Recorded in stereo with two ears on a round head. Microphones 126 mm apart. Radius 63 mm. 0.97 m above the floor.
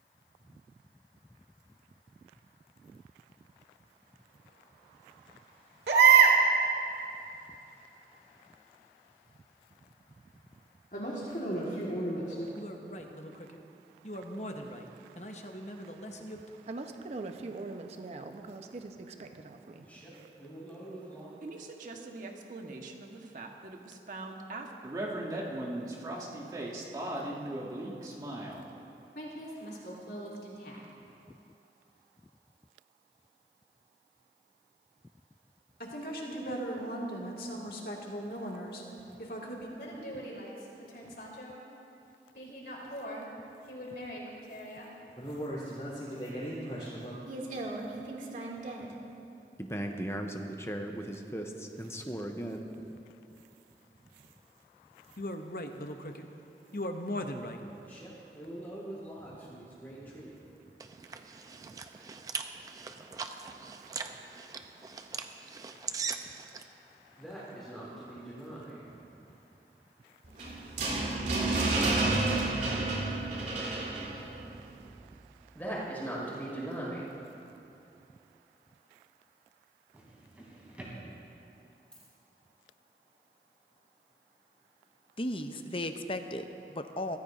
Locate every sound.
5.9 s a baby crying: 85° right, 1.8 m
10.9 s a woman speaking: 55° left (ahead or behind), 1.8 m
12.6 s a man speaking: 50° left (ahead or behind), 1.2 m
16.7 s a woman speaking: 45° right (ahead or behind), 0.9 m
19.8 s a man speaking: 10° left (ahead or behind), 5.5 m
21.4 s a woman speaking: 60° right (ahead or behind), 1.5 m
24.8 s a man speaking: 30° right (ahead or behind), 2.5 m
29.1 s a woman speaking: 75° left (ahead or behind), 3.5 m
35.8 s a woman speaking: 70° left (ahead or behind), 2.5 m
39.8 s a woman speaking: 80° left, 4 m
45.2 s a man speaking: 30° left (ahead or behind), 3.5 m
47.3 s a woman speaking: 60° right (ahead or behind), 2.5 m
49.6 s a man speaking: 20° left (ahead or behind), 0.7 m
55.2 s a man speaking: 70° left (ahead or behind), 0.8 m
57.8 s a man speaking: 15° left (ahead or behind), 2 m
60.8 s chewing: 25° right (ahead or behind), 0.7 m
67.2 s a woman speaking: 5° left (ahead or behind), 3 m
70.2 s a rattle: 60° right (ahead or behind), 3.5 m
75.5 s a woman speaking: 15° left (ahead or behind), 5.5 m
79.9 s a drawer: 10° right (ahead or behind), 3 m
81.9 s a dropped coin: 5° left (ahead or behind), 5.5 m
85.2 s a woman speaking: 40° left (ahead or behind), 0.7 m